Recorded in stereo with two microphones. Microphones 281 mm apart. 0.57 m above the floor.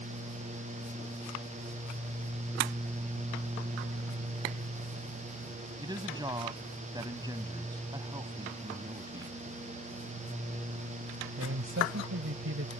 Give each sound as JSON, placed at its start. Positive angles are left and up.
{"t": 5.8, "sound": "a woman speaking", "side_deg": -15}
{"t": 11.4, "sound": "a man speaking", "side_deg": -55}